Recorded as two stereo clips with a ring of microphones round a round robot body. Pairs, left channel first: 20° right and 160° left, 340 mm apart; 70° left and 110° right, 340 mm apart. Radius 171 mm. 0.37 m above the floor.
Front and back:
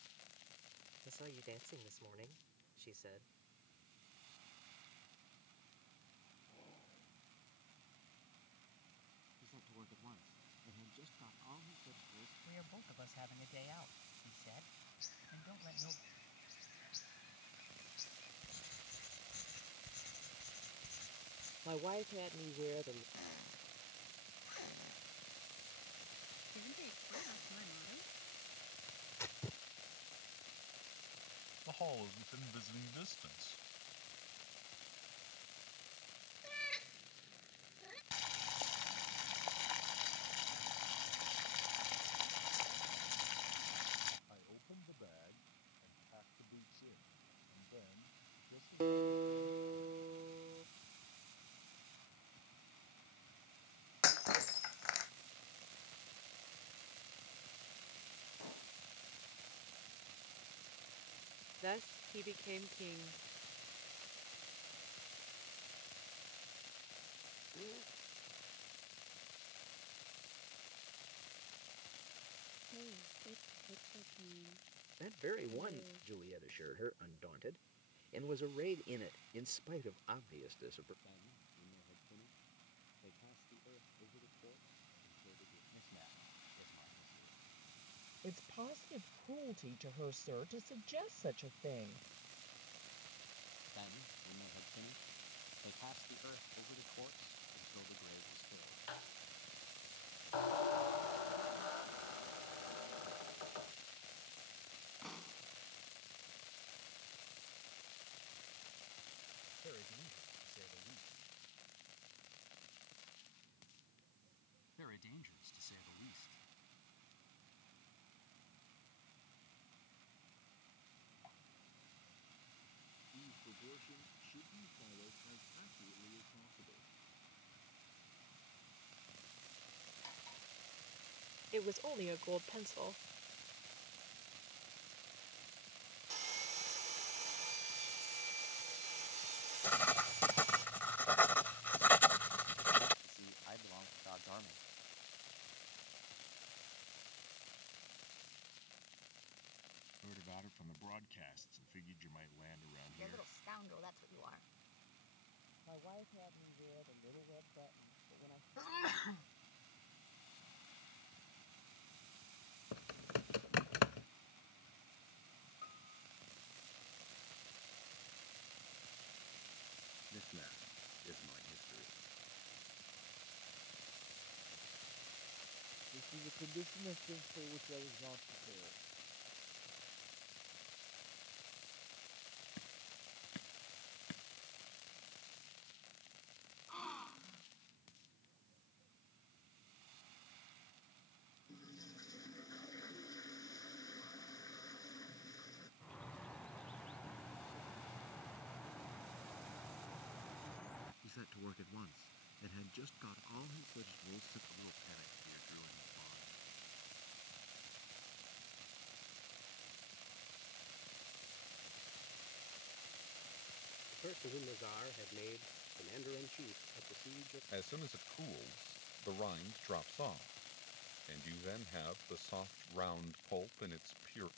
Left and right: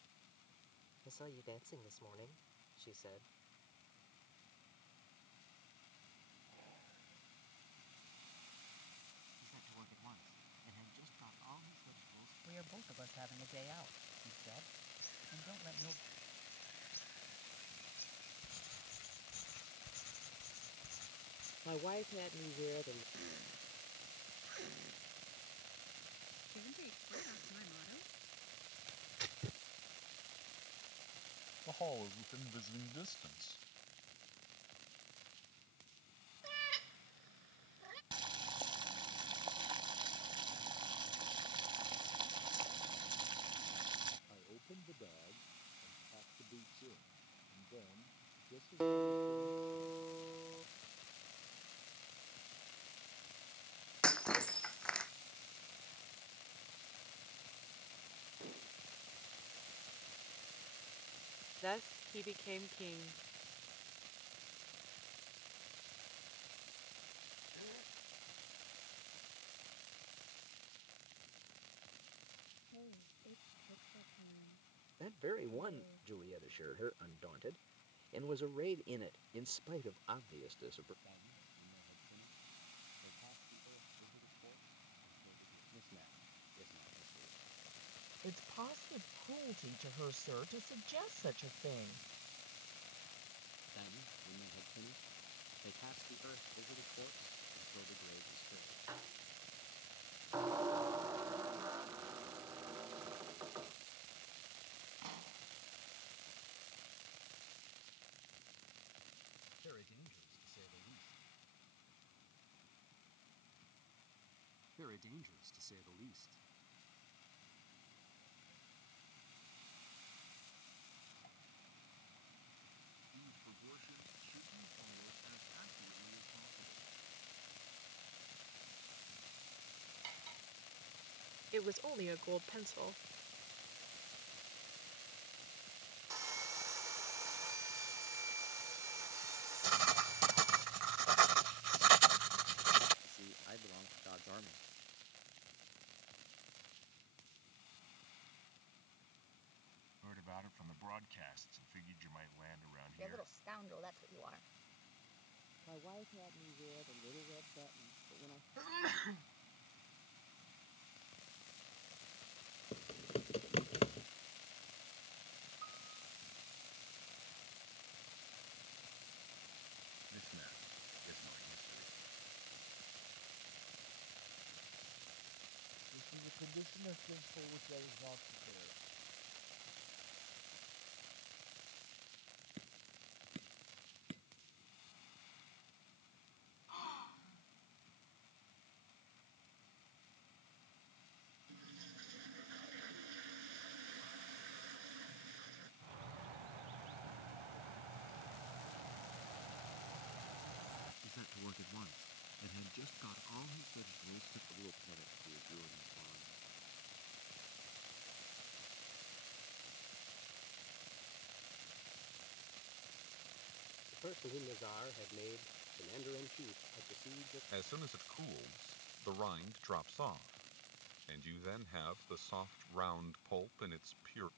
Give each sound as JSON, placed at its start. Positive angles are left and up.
{"t": 1.1, "sound": "a man speaking", "azimuth_deg": 130}
{"t": 6.5, "sound": "whispering", "azimuth_deg": -100}
{"t": 9.4, "sound": "a man speaking", "azimuth_deg": -130}
{"t": 12.4, "sound": "a man speaking", "azimuth_deg": -30}
{"t": 15.0, "sound": "a bird", "azimuth_deg": -15}
{"t": 18.4, "sound": "writing", "azimuth_deg": 35}
{"t": 21.6, "sound": "a woman speaking", "azimuth_deg": 105}
{"t": 23.1, "sound": "a squeak", "azimuth_deg": -55}
{"t": 26.5, "sound": "a woman speaking", "azimuth_deg": 20}
{"t": 28.9, "sound": "tearing paper", "azimuth_deg": -100}
{"t": 31.7, "sound": "a man speaking", "azimuth_deg": -10}
{"t": 36.4, "sound": "a cat meowing", "azimuth_deg": -110}
{"t": 38.1, "sound": "boiling", "azimuth_deg": -35}
{"t": 44.3, "sound": "a man speaking", "azimuth_deg": -10}
{"t": 48.8, "sound": "a guitar", "azimuth_deg": 165}
{"t": 54.0, "sound": "breaking glass", "azimuth_deg": -20}
{"t": 58.4, "sound": "dishes clattering", "azimuth_deg": -50}
{"t": 61.6, "sound": "a woman speaking", "azimuth_deg": 150}
{"t": 67.5, "sound": "a gasp", "azimuth_deg": 55}
{"t": 72.7, "sound": "a woman speaking", "azimuth_deg": 65}
{"t": 75.0, "sound": "a man speaking", "azimuth_deg": -165}
{"t": 81.0, "sound": "a man speaking", "azimuth_deg": -80}
{"t": 85.7, "sound": "a man speaking", "azimuth_deg": -45}
{"t": 88.2, "sound": "a woman speaking", "azimuth_deg": -140}
{"t": 93.8, "sound": "a man speaking", "azimuth_deg": 15}
{"t": 98.9, "sound": "a squeak", "azimuth_deg": -30}
{"t": 105.0, "sound": "a pop", "azimuth_deg": -110}
{"t": 109.6, "sound": "a man speaking", "azimuth_deg": 35}
{"t": 114.8, "sound": "a man speaking", "azimuth_deg": -35}
{"t": 121.2, "sound": "dripping", "azimuth_deg": 0}
{"t": 123.1, "sound": "a man speaking", "azimuth_deg": -90}
{"t": 130.0, "sound": "cutlery clinking", "azimuth_deg": -105}
{"t": 131.5, "sound": "a woman speaking", "azimuth_deg": -145}
{"t": 136.1, "sound": "sawing", "azimuth_deg": 180}
{"t": 139.6, "sound": "writing", "azimuth_deg": -105}
{"t": 143.0, "sound": "a man speaking", "azimuth_deg": -50}
{"t": 150.0, "sound": "a man speaking", "azimuth_deg": -90}
{"t": 153.0, "sound": "a woman speaking", "azimuth_deg": -25}
{"t": 155.7, "sound": "a woman speaking", "azimuth_deg": -20}
{"t": 158.6, "sound": "a sneeze", "azimuth_deg": -60}
{"t": 162.7, "sound": "typing on a keyboard", "azimuth_deg": -5}
{"t": 165.6, "sound": "a piano", "azimuth_deg": -90}
{"t": 170.1, "sound": "a man speaking", "azimuth_deg": -105}
{"t": 175.9, "sound": "a man speaking", "azimuth_deg": -120}
{"t": 182.6, "sound": "hammering", "azimuth_deg": -40}
{"t": 186.7, "sound": "a gasp", "azimuth_deg": 65}
{"t": 191.5, "sound": "a toilet flushing", "azimuth_deg": -105}
{"t": 195.8, "sound": "a bird", "azimuth_deg": -110}
{"t": 201.0, "sound": "a man speaking", "azimuth_deg": 25}
{"t": 204.5, "sound": "a man speaking", "azimuth_deg": -5}
{"t": 213.9, "sound": "a man speaking", "azimuth_deg": 10}
{"t": 217.5, "sound": "a man speaking", "azimuth_deg": -80}